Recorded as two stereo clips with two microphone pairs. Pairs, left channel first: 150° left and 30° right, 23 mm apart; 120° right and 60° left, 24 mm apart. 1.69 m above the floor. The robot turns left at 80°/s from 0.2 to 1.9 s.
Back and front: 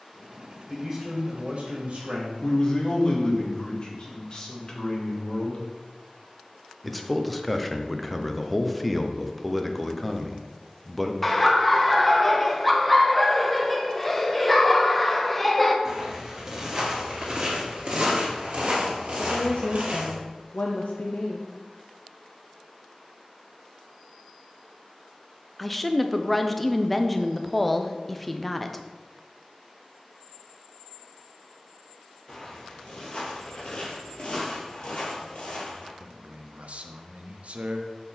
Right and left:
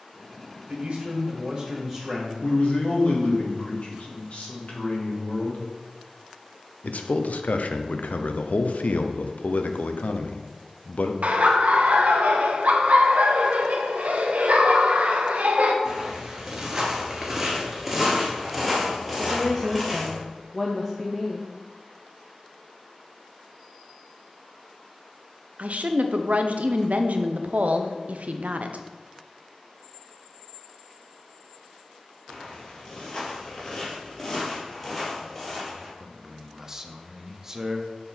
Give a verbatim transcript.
The eastern and western strand. We were the only living creatures in this subterranean world. Its full discussion would cover the whole field of political economy, but Where is wisdom? One must be me. I shouldn't have begrudged even Benjamin the Pole if he'd got it. Sir.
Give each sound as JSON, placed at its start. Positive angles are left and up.
{"t": 0.7, "sound": "a man speaking", "azimuth_deg": 50, "distance_m": 2.0}
{"t": 2.4, "sound": "a man speaking", "azimuth_deg": -160, "distance_m": 1.6}
{"t": 6.8, "sound": "a man speaking", "azimuth_deg": -120, "distance_m": 0.6}
{"t": 11.2, "sound": "laughter", "azimuth_deg": 65, "distance_m": 0.9}
{"t": 15.8, "sound": "footsteps", "azimuth_deg": 30, "distance_m": 2.0}
{"t": 19.2, "sound": "a woman speaking", "azimuth_deg": 155, "distance_m": 0.6}
{"t": 25.6, "sound": "a woman speaking", "azimuth_deg": 65, "distance_m": 0.5}
{"t": 32.3, "sound": "footsteps", "azimuth_deg": -160, "distance_m": 2.5}
{"t": 36.0, "sound": "a man speaking", "azimuth_deg": -15, "distance_m": 0.6}